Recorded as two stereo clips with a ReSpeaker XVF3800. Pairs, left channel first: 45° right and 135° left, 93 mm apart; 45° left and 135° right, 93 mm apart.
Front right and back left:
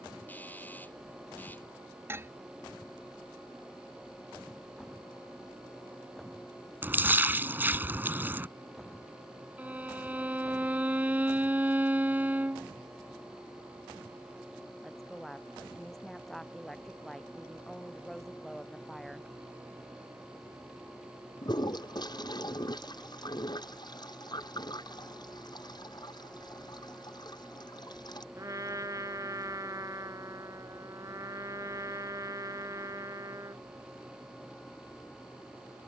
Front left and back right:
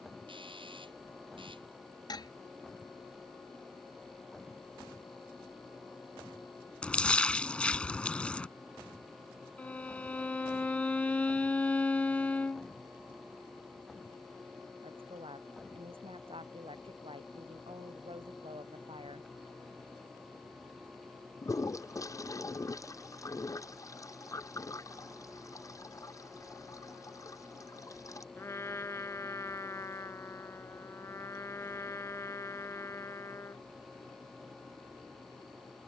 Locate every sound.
0.3 s a doorbell: 115° right
2.1 s dishes clattering: 75° left
6.8 s a splash: 105° left
9.6 s a violin: 95° left
14.8 s a woman speaking: 130° right
21.4 s a toilet flushing: 5° right
28.4 s a trumpet: 95° left